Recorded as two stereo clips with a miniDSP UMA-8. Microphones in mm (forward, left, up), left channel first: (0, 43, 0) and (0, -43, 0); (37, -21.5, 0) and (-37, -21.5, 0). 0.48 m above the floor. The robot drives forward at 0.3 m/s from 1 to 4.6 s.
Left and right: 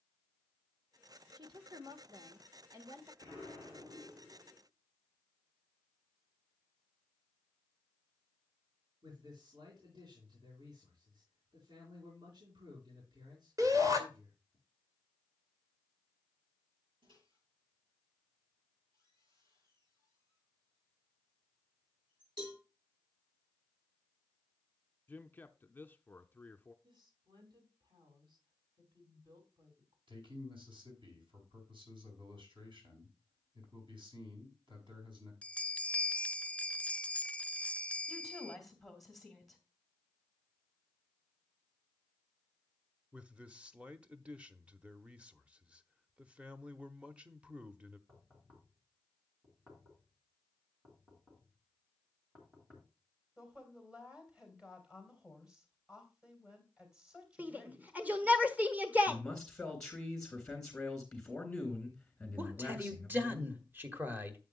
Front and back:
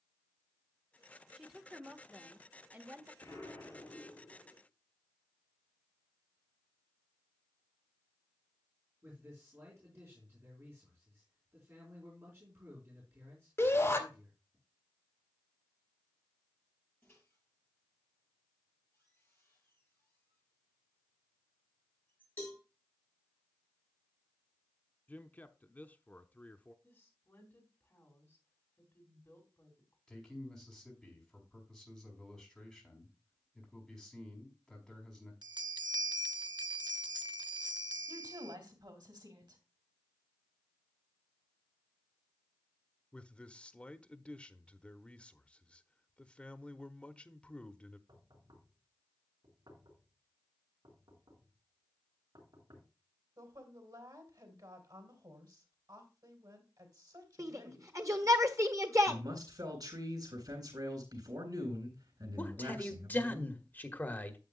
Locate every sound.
1.3 s a woman speaking: 90° right, 1.1 m; by 3.1 s 125° right, 1.2 m
3.2 s an explosion: 60° right, 7 m
9.0 s a man speaking: 125° right, 4 m
13.6 s a shout: 50° right, 2 m
17.0 s a microwave: 70° right, 7.5 m
22.4 s a cowbell: 65° right, 6 m
25.1 s a man speaking: 45° left, 0.7 m
26.8 s a woman speaking: 65° right, 4 m
30.1 s a man speaking: 85° right, 4.5 m
35.4 s a bell: 165° left, 0.5 m
38.1 s a woman speaking: 175° left, 2.5 m
43.1 s a man speaking: 45° right, 0.7 m
48.1 s knocking: 170° right, 3.5 m
53.4 s a woman speaking: 170° right, 3 m
57.4 s a shout: 155° right, 1.3 m
59.1 s a man speaking: 170° left, 3.5 m
62.4 s a man speaking: 45° right, 1.1 m